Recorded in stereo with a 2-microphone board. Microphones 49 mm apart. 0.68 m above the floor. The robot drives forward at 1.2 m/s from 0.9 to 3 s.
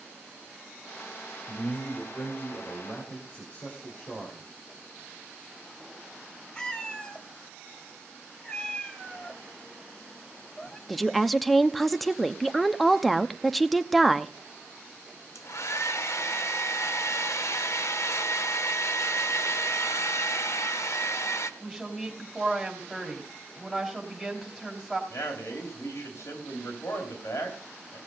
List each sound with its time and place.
1.5 s a man speaking: 60° left (ahead or behind), 3 m; by 4.5 s 40° left (ahead or behind), 4 m
6.5 s a cat meowing: 20° left (ahead or behind), 1.4 m
10.9 s a woman speaking: 5° left (ahead or behind), 0.6 m
15.3 s a hair dryer: 75° left (ahead or behind), 0.7 m
21.6 s a woman speaking: 5° left (ahead or behind), 4 m
25.1 s a man speaking: 75° left (ahead or behind), 3.5 m